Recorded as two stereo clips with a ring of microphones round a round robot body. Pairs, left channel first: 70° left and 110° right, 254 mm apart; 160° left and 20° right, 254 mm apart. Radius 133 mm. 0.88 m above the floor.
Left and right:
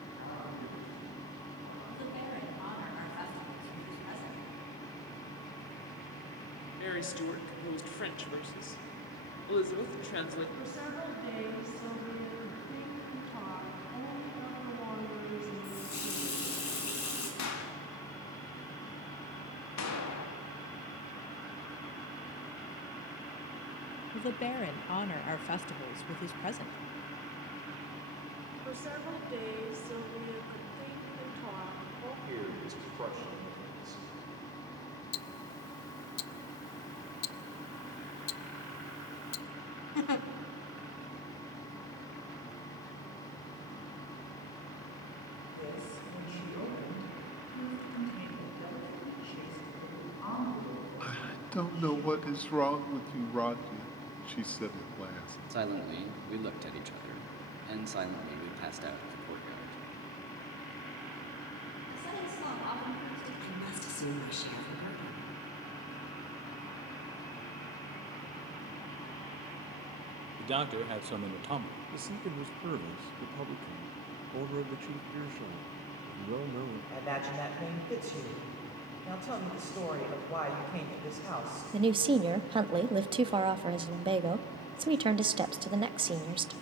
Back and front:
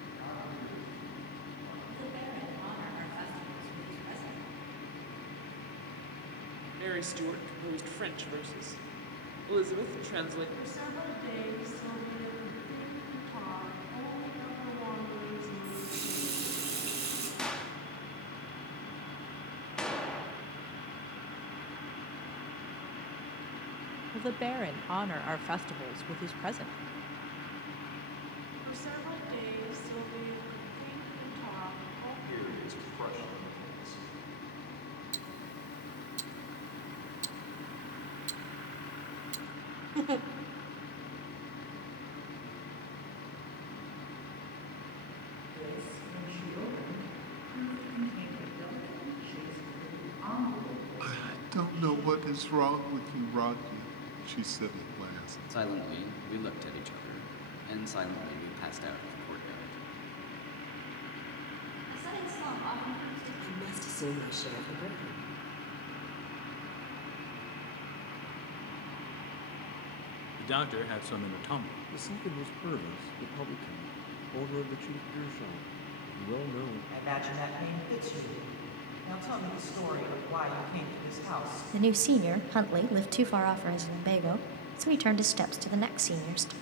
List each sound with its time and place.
0.2 s a man speaking: 110° left, 5.5 m
1.9 s a woman speaking: 35° left, 6.5 m
6.8 s a woman speaking: 25° left, 2 m
10.6 s a woman speaking: 145° left, 7 m
15.6 s a running tap: 30° left, 5.5 m
17.4 s a gunshot: 70° left, 2 m
24.1 s a woman speaking: 60° left, 0.5 m
28.6 s a woman speaking: 30° right, 4 m
32.2 s a man speaking: 170° left, 4.5 m
35.1 s ticking: 40° left, 0.7 m
40.0 s a giggle: 45° left, 1.1 m
45.5 s a woman speaking: 60° left, 10 m
51.0 s a man speaking: 15° right, 1.2 m
55.5 s a man speaking: 165° right, 1.6 m
61.9 s a woman speaking: 15° left, 4 m
63.4 s a woman speaking: 80° left, 3.5 m
70.4 s a man speaking: 175° right, 1.1 m
71.9 s a man speaking: 160° right, 0.7 m
76.9 s a man speaking: 145° left, 4 m
81.7 s a woman speaking: 40° right, 1.2 m